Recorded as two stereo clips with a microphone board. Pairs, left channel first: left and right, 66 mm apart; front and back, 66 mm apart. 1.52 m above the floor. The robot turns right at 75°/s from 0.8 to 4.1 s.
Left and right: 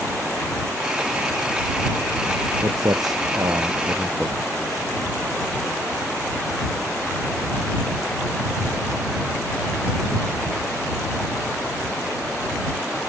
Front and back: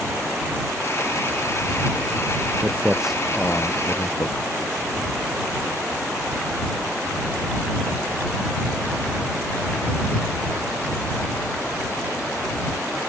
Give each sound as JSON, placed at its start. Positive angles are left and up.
{"t": 2.6, "sound": "footsteps", "azimuth_deg": -125}